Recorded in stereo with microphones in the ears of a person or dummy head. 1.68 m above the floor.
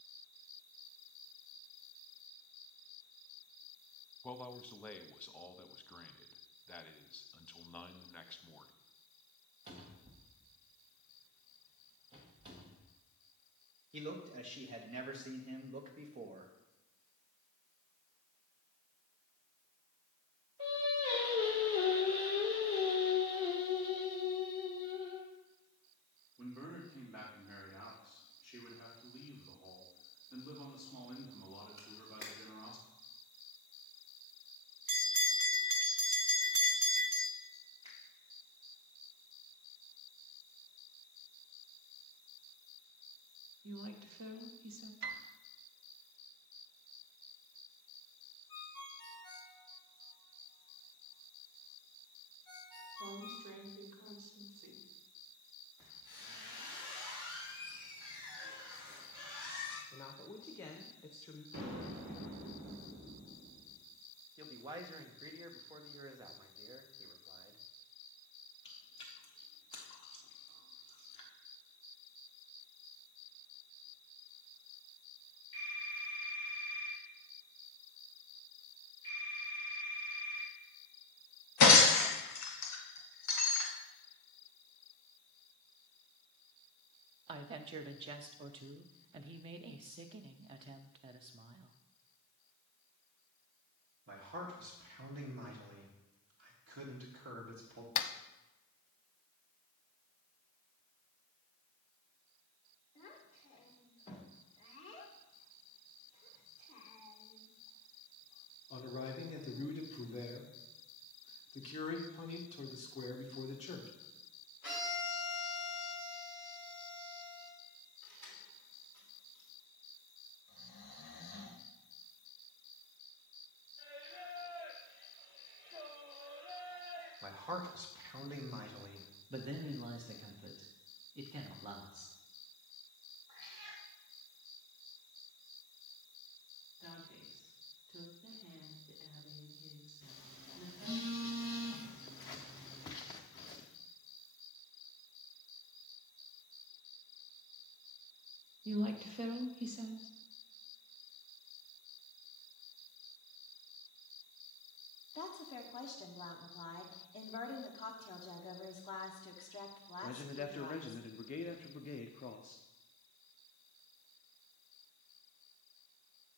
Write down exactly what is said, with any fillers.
Twelve hours delay was all that was granted, that is, until nine the next morning. He looked as she had never seen him look before. When Bernard came back and married Alice, she would have to leave the hall and live on the small income allotted to her by the generosity. You liked Phil, he said. One strange inconstancy. We'll knock at wood again. It's true. You'll be wiser and greedier before the year is out, my dear, he replied. I ventured a jest or two, and he made a sickening attempt at a smile. My heart was pounding mightily. I couldn't curb its pulse. On arriving at the Rue de Prouvaire, the curate pointed toward the square before the church. My heart was pounding mightily. But therein lies the comfort. It cannot last. Dante took the hand the abbé in his. You like to fiddle, he said. That's a fair question, Blount replied, inverting the cocktail jug over his glass to extract glass. Regiment after regiment and brigade after brigade cross.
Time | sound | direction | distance
4.2 | a man speaking | 5° left (ahead or behind) | 0.7 m
9.7 | a cupboard door | 30° right (ahead or behind) | 1.0 m
13.9 | a man speaking | 40° right (ahead or behind) | 0.9 m
20.6 | singing | 30° right (ahead or behind) | 3 m
26.4 | a man speaking | 10° right (ahead or behind) | 3 m
31.8 | a camera shutter | 10° left (ahead or behind) | 2.5 m
34.9 | a bell | 45° right (ahead or behind) | 0.7 m
37.9 | a finger snap | 25° right (ahead or behind) | 1.9 m
43.6 | a woman speaking | 90° right | 0.9 m
45.0 | a piano | 60° right (ahead or behind) | 0.7 m
48.5 | a ringtone | 10° left (ahead or behind) | 2.5 m
53.0 | a woman speaking | 45° right (ahead or behind) | 2 m
55.8 | a squeak | 20° right (ahead or behind) | 4 m
59.9 | a woman speaking | 10° left (ahead or behind) | 0.6 m
61.5 | an explosion | 50° right (ahead or behind) | 2.5 m
64.4 | a man speaking | 25° right (ahead or behind) | 0.8 m
68.7 | chewing | 25° left (ahead or behind) | 1.2 m
75.5 | a phone ringing | 35° right (ahead or behind) | 4 m
81.6 | breaking glass | 55° left (ahead or behind) | 1.7 m
87.3 | a woman speaking | 30° right (ahead or behind) | 0.5 m
94.1 | a man speaking | 55° right (ahead or behind) | 1.4 m
98.0 | a clap | 40° left (ahead or behind) | 0.6 m
103.0 | a child speaking | 30° left (ahead or behind) | 1.5 m
108.7 | a man speaking | 30° left (ahead or behind) | 1.3 m
114.6 | a violin | 10° right (ahead or behind) | 3.5 m
118.0 | keys jangling | 5° left (ahead or behind) | 3 m
120.5 | snoring | 40° left (ahead or behind) | 1.1 m
123.8 | singing | 25° right (ahead or behind) | 1.5 m
127.2 | a man speaking | 15° right (ahead or behind) | 1.2 m
129.3 | a man speaking | 30° right (ahead or behind) | 0.7 m
133.3 | a cat meowing | 25° right (ahead or behind) | 1.7 m
136.8 | a woman speaking | 10° right (ahead or behind) | 2.5 m
140.0 | a phone buzzing | 40° right (ahead or behind) | 4.5 m
142.1 | scissors | 15° left (ahead or behind) | 0.5 m
148.7 | a woman speaking | 40° right (ahead or behind) | 0.7 m
155.2 | a woman speaking | 25° left (ahead or behind) | 0.9 m
160.0 | a man speaking | 40° left (ahead or behind) | 0.5 m